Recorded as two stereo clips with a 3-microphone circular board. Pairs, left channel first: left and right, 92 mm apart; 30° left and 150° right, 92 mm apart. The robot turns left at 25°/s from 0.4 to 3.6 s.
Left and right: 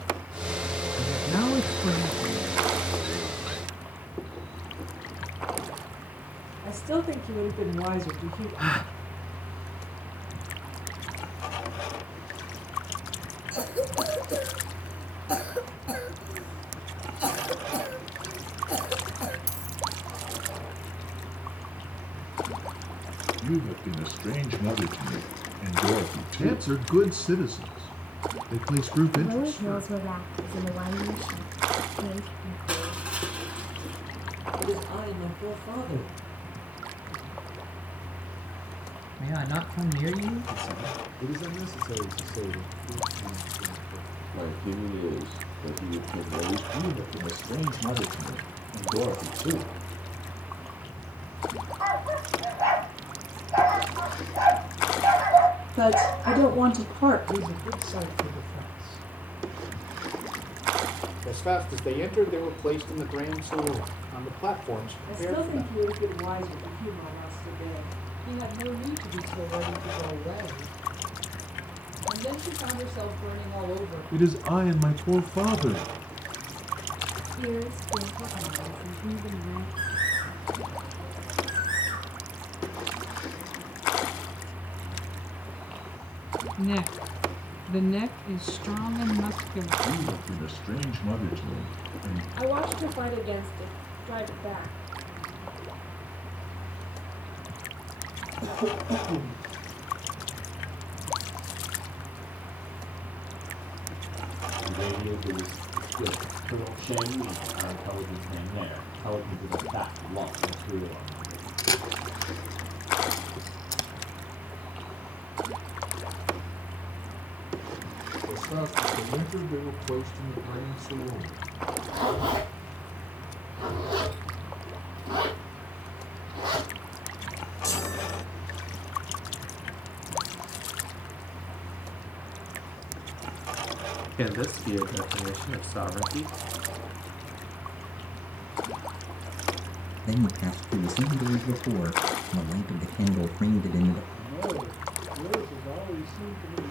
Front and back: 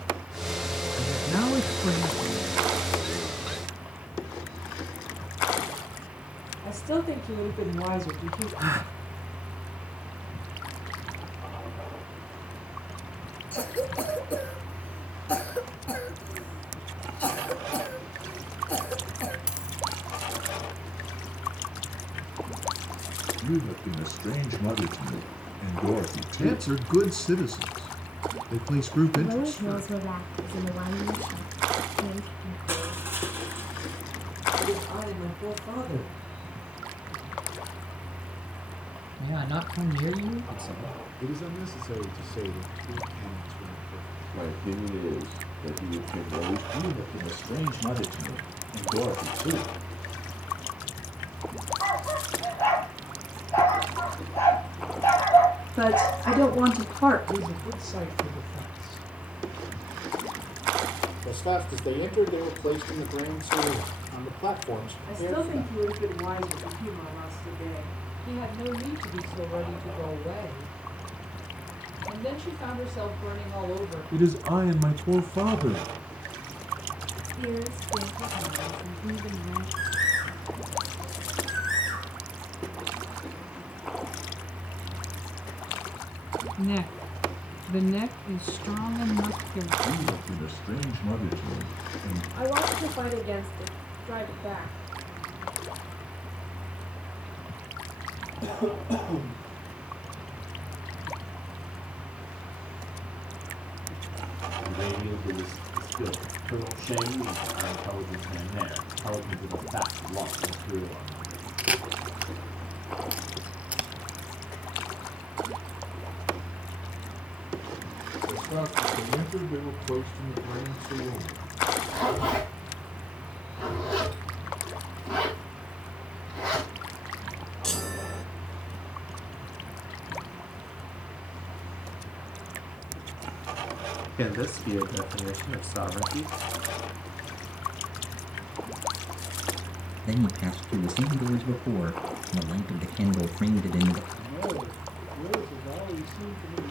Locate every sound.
1.0 s a man speaking: 95° left, 1.1 m; by 2.6 s 55° left, 1.1 m
6.6 s a woman speaking: 30° right, 3 m
8.6 s a gasp: 165° left, 0.7 m
13.5 s a cough: 30° right, 1.2 m
19.5 s a dropped coin: 70° right, 0.5 m
23.4 s a man speaking: 20° right, 2 m
26.4 s a man speaking: 40° right, 1.2 m
29.2 s a woman speaking: 55° left, 1.3 m
32.7 s crushing: 150° right, 1.1 m
34.6 s a man speaking: 95° right, 5 m
39.2 s a man speaking: 140° right, 2.0 m
41.2 s a man speaking: 110° left, 1.3 m
44.3 s a man speaking: 90° right, 3 m
46.7 s a man speaking: 40° right, 4 m
51.8 s a dog barking: 35° right, 2.0 m
55.8 s a woman speaking: 75° right, 6 m
57.3 s a man speaking: 60° right, 5.5 m
61.2 s a man speaking: 15° left, 3 m
65.1 s a woman speaking: 85° right, 7 m
68.2 s a woman speaking: 60° right, 5 m
74.1 s a man speaking: 160° right, 1.2 m
77.4 s a woman speaking: 115° right, 1.5 m
79.8 s a bird: 65° right, 3 m
86.6 s a woman speaking: 30° left, 1.0 m
89.8 s a man speaking: 10° left, 1.9 m
92.4 s a woman speaking: 85° right, 3 m
98.4 s a cough: 40° right, 4 m
104.6 s a man speaking: 90° right, 5.5 m
111.6 s a camera shutter: 135° left, 0.5 m
118.3 s a man speaking: 40° right, 4 m
121.6 s a zipper: 55° right, 7.5 m
127.6 s a chime: 110° left, 0.7 m
134.2 s a man speaking: 50° left, 1.5 m
140.1 s a man speaking: 130° left, 1.6 m
144.1 s a man speaking: 10° left, 2.5 m